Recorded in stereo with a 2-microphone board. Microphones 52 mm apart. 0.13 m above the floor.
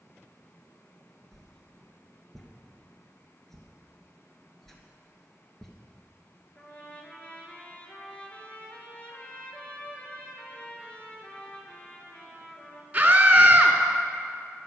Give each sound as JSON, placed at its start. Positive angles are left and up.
{"t": 1.3, "sound": "a whoosh", "side_deg": 5, "distance_m": 1.9}
{"t": 6.5, "sound": "a trumpet", "side_deg": 25, "distance_m": 2.5}
{"t": 12.9, "sound": "a scream", "side_deg": -25, "distance_m": 1.2}